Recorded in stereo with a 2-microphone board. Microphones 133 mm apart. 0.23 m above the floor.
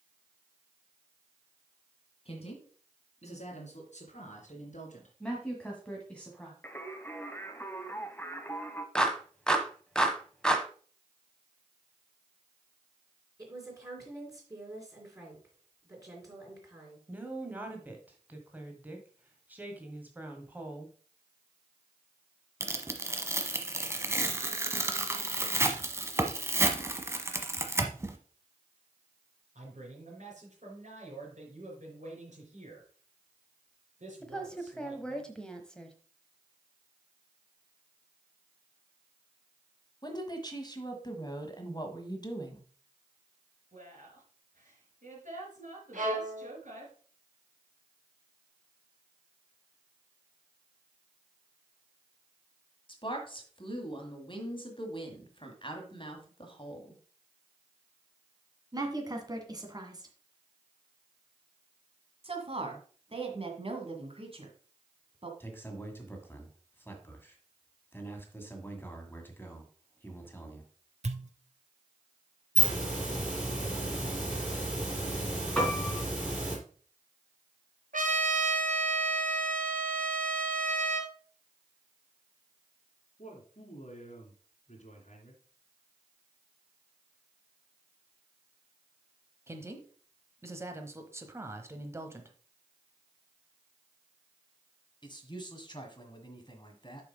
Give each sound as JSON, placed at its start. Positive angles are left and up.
{"t": 2.2, "sound": "a woman speaking", "side_deg": 45, "distance_m": 1.8}
{"t": 5.2, "sound": "a woman speaking", "side_deg": 10, "distance_m": 1.6}
{"t": 6.6, "sound": "singing", "side_deg": 15, "distance_m": 0.8}
{"t": 8.9, "sound": "a clap", "side_deg": 5, "distance_m": 1.0}
{"t": 13.4, "sound": "a woman speaking", "side_deg": -25, "distance_m": 3.5}
{"t": 17.1, "sound": "a woman speaking", "side_deg": -15, "distance_m": 1.5}
{"t": 22.6, "sound": "tearing paper", "side_deg": -20, "distance_m": 1.0}
{"t": 29.6, "sound": "a man speaking", "side_deg": -65, "distance_m": 4.0}
{"t": 34.2, "sound": "a woman speaking", "side_deg": 5, "distance_m": 1.2}
{"t": 40.0, "sound": "a woman speaking", "side_deg": 30, "distance_m": 1.4}
{"t": 43.7, "sound": "a woman speaking", "side_deg": -70, "distance_m": 4.5}
{"t": 45.9, "sound": "a violin", "side_deg": -75, "distance_m": 4.0}
{"t": 52.9, "sound": "a woman speaking", "side_deg": 40, "distance_m": 1.9}
{"t": 58.7, "sound": "a woman speaking", "side_deg": -30, "distance_m": 1.7}
{"t": 62.2, "sound": "a woman speaking", "side_deg": -45, "distance_m": 1.9}
{"t": 65.4, "sound": "a man speaking", "side_deg": 15, "distance_m": 1.8}
{"t": 71.0, "sound": "a pop", "side_deg": -60, "distance_m": 0.9}
{"t": 72.5, "sound": "a hiss", "side_deg": -5, "distance_m": 4.0}
{"t": 75.6, "sound": "a piano", "side_deg": 5, "distance_m": 3.0}
{"t": 77.9, "sound": "a trumpet", "side_deg": -75, "distance_m": 1.5}
{"t": 83.2, "sound": "a man speaking", "side_deg": 60, "distance_m": 2.5}
{"t": 89.5, "sound": "a woman speaking", "side_deg": -20, "distance_m": 1.1}
{"t": 95.0, "sound": "a man speaking", "side_deg": 35, "distance_m": 1.5}